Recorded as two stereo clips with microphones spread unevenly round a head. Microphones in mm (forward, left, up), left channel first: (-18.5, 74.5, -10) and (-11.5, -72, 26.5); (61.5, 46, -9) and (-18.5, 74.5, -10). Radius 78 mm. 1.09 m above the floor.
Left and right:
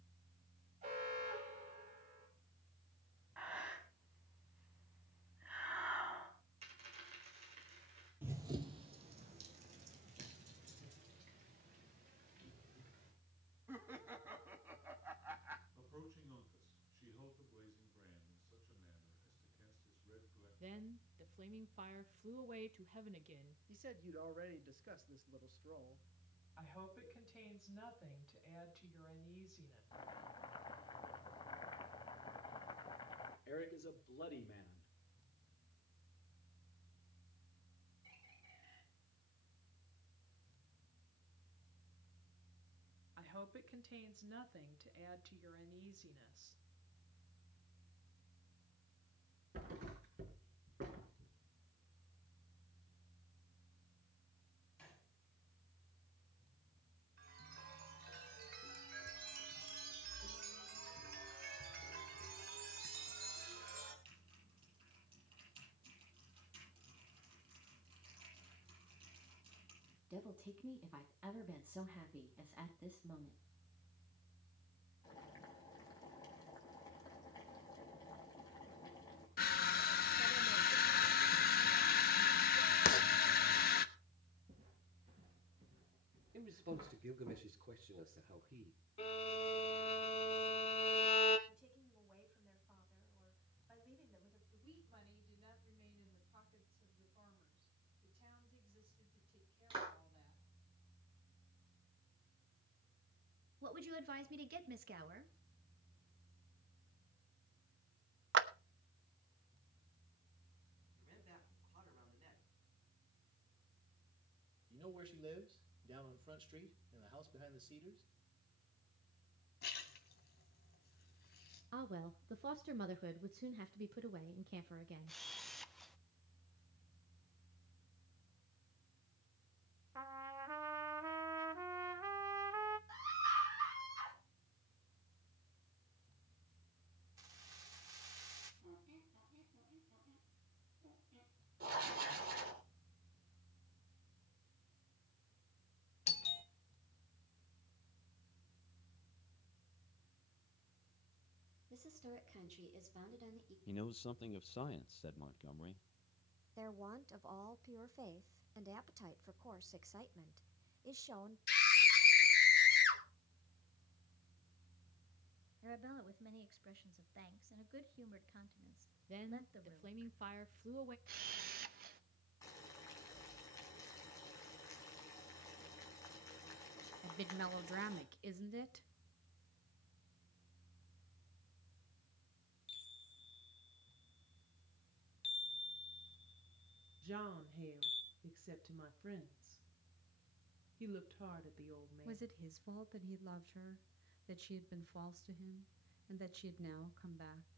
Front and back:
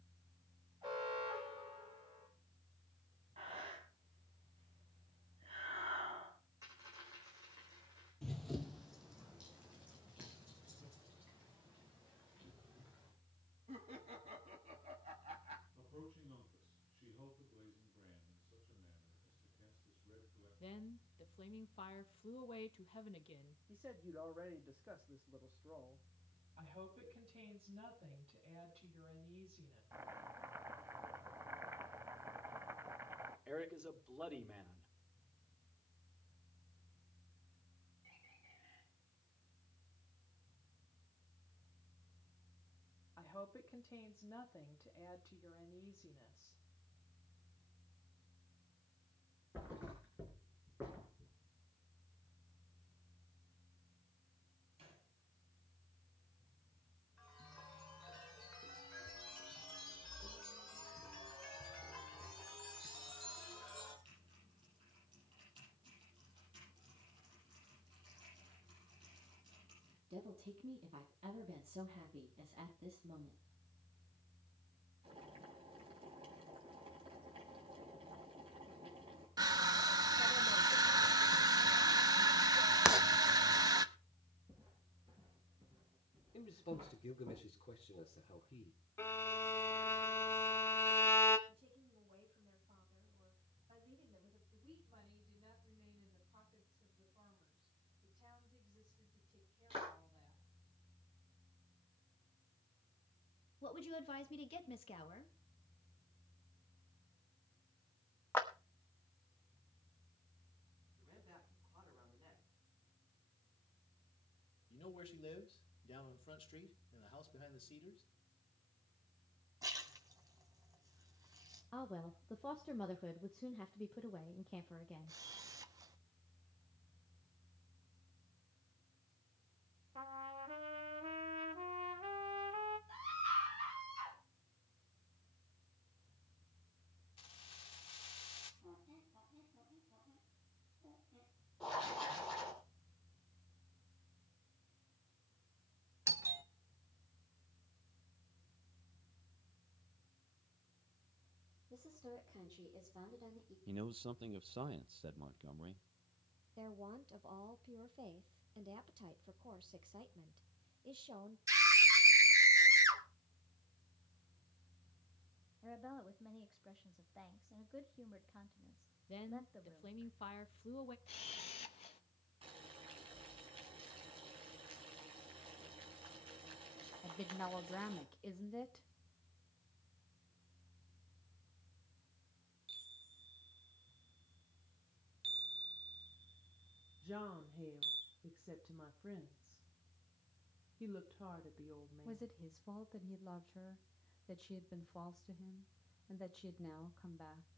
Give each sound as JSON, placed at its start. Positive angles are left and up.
{"t": 0.8, "sound": "an alarm", "azimuth_deg": -135, "distance_m": 10.0}
{"t": 3.4, "sound": "breathing", "azimuth_deg": -170, "distance_m": 4.0}
{"t": 6.6, "sound": "a dropped coin", "azimuth_deg": -130, "distance_m": 4.5}
{"t": 8.2, "sound": "running footsteps", "azimuth_deg": -95, "distance_m": 1.1}
{"t": 13.7, "sound": "laughter", "azimuth_deg": -165, "distance_m": 1.4}
{"t": 15.8, "sound": "a man speaking", "azimuth_deg": -160, "distance_m": 7.5}
{"t": 20.6, "sound": "a woman speaking", "azimuth_deg": -35, "distance_m": 1.4}
{"t": 23.7, "sound": "a man speaking", "azimuth_deg": -120, "distance_m": 1.6}
{"t": 26.6, "sound": "a woman speaking", "azimuth_deg": -175, "distance_m": 6.5}
{"t": 29.9, "sound": "chopping", "azimuth_deg": 150, "distance_m": 1.0}
{"t": 33.5, "sound": "a man speaking", "azimuth_deg": 85, "distance_m": 3.0}
{"t": 38.0, "sound": "a bird", "azimuth_deg": -145, "distance_m": 8.5}
{"t": 43.2, "sound": "a woman speaking", "azimuth_deg": -95, "distance_m": 2.0}
{"t": 49.5, "sound": "a thud", "azimuth_deg": -120, "distance_m": 5.0}
{"t": 54.8, "sound": "a gunshot", "azimuth_deg": 175, "distance_m": 8.0}
{"t": 57.2, "sound": "a chime", "azimuth_deg": -110, "distance_m": 5.5}
{"t": 64.0, "sound": "typing on a keyboard", "azimuth_deg": -140, "distance_m": 9.5}
{"t": 70.1, "sound": "a woman speaking", "azimuth_deg": -170, "distance_m": 3.0}
{"t": 75.0, "sound": "boiling", "azimuth_deg": 160, "distance_m": 5.0}
{"t": 79.4, "sound": "crushing", "azimuth_deg": 115, "distance_m": 1.1}
{"t": 82.8, "sound": "writing", "azimuth_deg": 80, "distance_m": 1.1}
{"t": 84.5, "sound": "footsteps", "azimuth_deg": -135, "distance_m": 8.5}
{"t": 86.3, "sound": "a man speaking", "azimuth_deg": -45, "distance_m": 2.5}
{"t": 89.0, "sound": "a violin", "azimuth_deg": 35, "distance_m": 1.6}
{"t": 91.5, "sound": "a woman speaking", "azimuth_deg": -170, "distance_m": 7.0}
{"t": 94.5, "sound": "a woman speaking", "azimuth_deg": -140, "distance_m": 8.5}
{"t": 99.7, "sound": "a clap", "azimuth_deg": -145, "distance_m": 8.0}
{"t": 103.6, "sound": "a woman speaking", "azimuth_deg": -50, "distance_m": 1.7}
{"t": 108.3, "sound": "a clap", "azimuth_deg": -100, "distance_m": 1.0}
{"t": 111.0, "sound": "a man speaking", "azimuth_deg": -135, "distance_m": 9.5}
{"t": 114.7, "sound": "a man speaking", "azimuth_deg": -25, "distance_m": 3.0}
{"t": 119.6, "sound": "a splash", "azimuth_deg": 115, "distance_m": 3.0}
{"t": 121.7, "sound": "a woman speaking", "azimuth_deg": -100, "distance_m": 1.0}
{"t": 125.1, "sound": "a camera shutter", "azimuth_deg": 160, "distance_m": 0.7}
{"t": 129.9, "sound": "a trumpet", "azimuth_deg": -155, "distance_m": 0.8}
{"t": 132.9, "sound": "a scream", "azimuth_deg": -155, "distance_m": 7.0}
{"t": 137.2, "sound": "keys jangling", "azimuth_deg": -20, "distance_m": 2.0}
{"t": 138.6, "sound": "a squeak", "azimuth_deg": -135, "distance_m": 9.5}
{"t": 141.6, "sound": "writing", "azimuth_deg": -110, "distance_m": 5.0}
{"t": 146.1, "sound": "a doorbell", "azimuth_deg": 105, "distance_m": 1.2}
{"t": 151.7, "sound": "a woman speaking", "azimuth_deg": -135, "distance_m": 4.0}
{"t": 153.7, "sound": "a man speaking", "azimuth_deg": 145, "distance_m": 0.5}
{"t": 156.6, "sound": "a woman speaking", "azimuth_deg": -160, "distance_m": 0.8}
{"t": 161.5, "sound": "a scream", "azimuth_deg": 110, "distance_m": 2.5}
{"t": 165.6, "sound": "a woman speaking", "azimuth_deg": -115, "distance_m": 1.4}
{"t": 169.1, "sound": "a woman speaking", "azimuth_deg": -40, "distance_m": 0.9}
{"t": 171.1, "sound": "a camera shutter", "azimuth_deg": -50, "distance_m": 0.8}
{"t": 172.4, "sound": "boiling", "azimuth_deg": 165, "distance_m": 3.5}
{"t": 177.0, "sound": "a woman speaking", "azimuth_deg": -105, "distance_m": 1.0}
{"t": 182.7, "sound": "a chime", "azimuth_deg": 150, "distance_m": 3.0}
{"t": 187.0, "sound": "a woman speaking", "azimuth_deg": -120, "distance_m": 1.5}
{"t": 192.1, "sound": "a woman speaking", "azimuth_deg": -110, "distance_m": 1.2}